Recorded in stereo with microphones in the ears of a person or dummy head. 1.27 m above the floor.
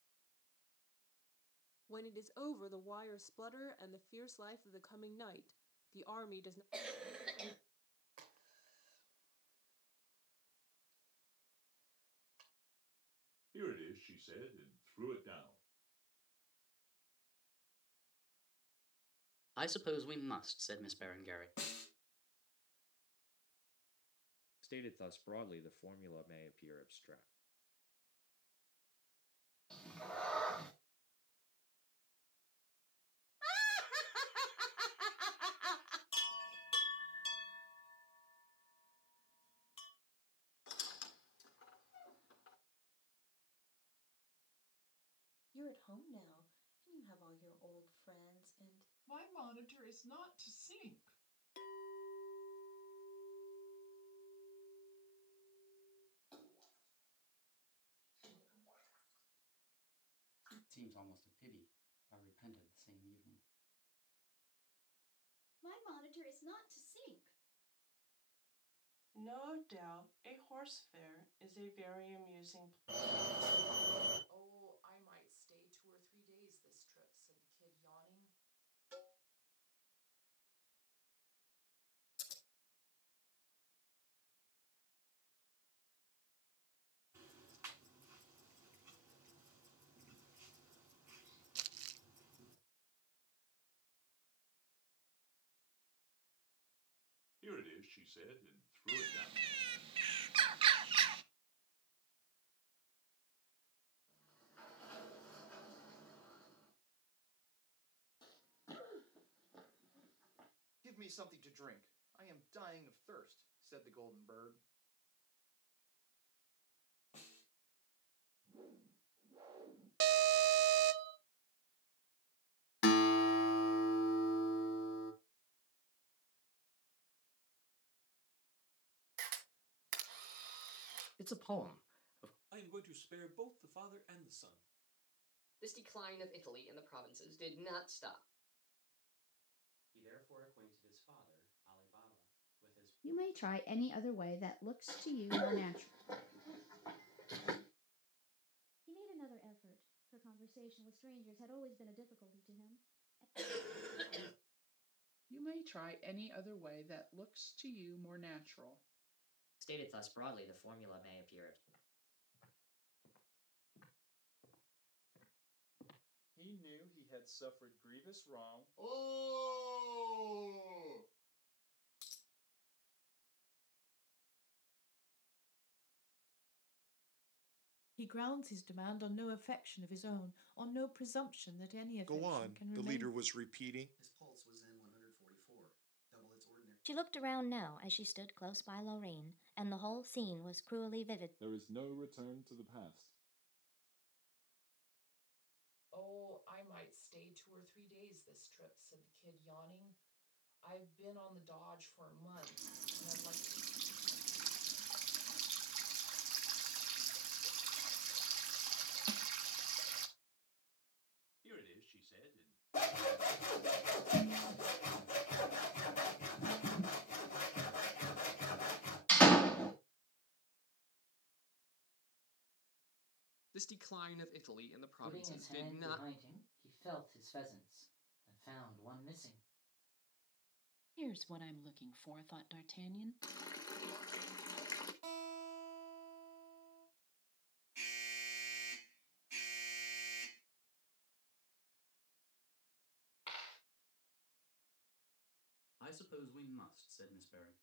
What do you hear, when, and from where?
1.9 s a woman speaking: 15° left (ahead or behind), 0.7 m
6.7 s a cough: centre (ahead or behind), 1.8 m
8.2 s a crack: 40° right (ahead or behind), 2.5 m
13.5 s a man speaking: 15° right (ahead or behind), 2.5 m
19.6 s a man speaking: centre (ahead or behind), 1.4 m
21.6 s a snare drum: 70° left (ahead or behind), 3.5 m
24.6 s a man speaking: 55° left (ahead or behind), 0.6 m
29.7 s a cat meowing: 10° left (ahead or behind), 1.4 m
33.4 s laughter: 15° left (ahead or behind), 2.5 m
36.1 s a chime: 40° left (ahead or behind), 1.8 m
40.7 s a squeak: 70° left (ahead or behind), 1.8 m
45.5 s a woman speaking: 35° left (ahead or behind), 2.5 m
49.1 s a woman speaking: 50° left (ahead or behind), 8 m
51.6 s a clink: 50° left (ahead or behind), 1.4 m
56.3 s a splash: 10° left (ahead or behind), 6.5 m
60.7 s a man speaking: 55° left (ahead or behind), 6 m
65.6 s a woman speaking: 45° left (ahead or behind), 7 m
69.1 s a woman speaking: 5° left (ahead or behind), 4 m
72.9 s a fire alarm: 10° right (ahead or behind), 9 m
74.3 s a woman speaking: 65° right (ahead or behind), 5 m
78.9 s a cowbell: 5° right (ahead or behind), 8.5 m
82.2 s scissors: 80° left, 1.9 m
87.1 s ticking: 10° right (ahead or behind), 9 m
91.5 s crumpling: 75° right (ahead or behind), 0.7 m
97.4 s a man speaking: 5° left (ahead or behind), 4 m
98.9 s a bird: 35° right (ahead or behind), 0.9 m
104.1 s a sliding door: 15° left (ahead or behind), 5 m
108.2 s running footsteps: 35° left (ahead or behind), 2.5 m; by 110.5 s centre (ahead or behind), 4.5 m
110.8 s a man speaking: 10° right (ahead or behind), 2.5 m
117.1 s a snare drum: 50° left (ahead or behind), 4 m
118.4 s a whoosh: 15° right (ahead or behind), 2 m
120.0 s an alarm: 60° right (ahead or behind), 0.8 m
122.8 s a guitar: 60° left (ahead or behind), 2 m
129.2 s a camera shutter: 50° right (ahead or behind), 2.5 m
131.2 s a man speaking: 15° left (ahead or behind), 1.3 m
132.5 s a man speaking: 45° right (ahead or behind), 2.5 m
135.6 s a man speaking: 15° left (ahead or behind), 3.5 m
139.9 s a man speaking: 65° right (ahead or behind), 3.5 m
143.0 s a woman speaking: 55° left (ahead or behind), 0.6 m
144.9 s running footsteps: 20° left (ahead or behind), 7 m; by 147.7 s 30° left (ahead or behind), 7.5 m
148.9 s a woman speaking: centre (ahead or behind), 1.3 m
153.3 s a cough: 10° left (ahead or behind), 7 m
155.3 s a woman speaking: 5° right (ahead or behind), 1.2 m
159.6 s a man speaking: 90° left, 2.5 m
161.7 s footsteps: 55° left (ahead or behind), 6.5 m; by 166.0 s 45° left (ahead or behind), 3 m
166.4 s a man speaking: 30° left (ahead or behind), 2 m
168.8 s a shout: 40° left (ahead or behind), 5.5 m
172.0 s a dropped coin: 60° left (ahead or behind), 1.1 m
178.0 s a woman speaking: 65° left (ahead or behind), 1.1 m
182.1 s a man speaking: 55° right (ahead or behind), 0.7 m
184.0 s a man speaking: 70° right (ahead or behind), 5 m
186.8 s a woman speaking: 10° left (ahead or behind), 0.7 m
191.4 s a man speaking: 20° right (ahead or behind), 0.9 m
195.9 s a woman speaking: 45° left (ahead or behind), 8 m
202.3 s a running tap: 40° right (ahead or behind), 1.2 m
209.1 s crushing: 20° right (ahead or behind), 0.7 m
211.4 s a man speaking: 15° left (ahead or behind), 7.5 m
212.7 s scissors: 55° left (ahead or behind), 3 m
219.1 s a door slam: 20° left (ahead or behind), 1.7 m
223.5 s a man speaking: 80° left, 0.8 m
225.0 s a man speaking: 25° left (ahead or behind), 3.5 m
231.0 s a woman speaking: 5° left (ahead or behind), 1.1 m
233.2 s a running tap: 30° left (ahead or behind), 0.8 m
235.0 s a guitar: 30° right (ahead or behind), 5 m
237.8 s an alarm: 5° right (ahead or behind), 8.5 m
243.3 s a dropped coin: 45° left (ahead or behind), 8 m
245.8 s a man speaking: 70° left (ahead or behind), 2 m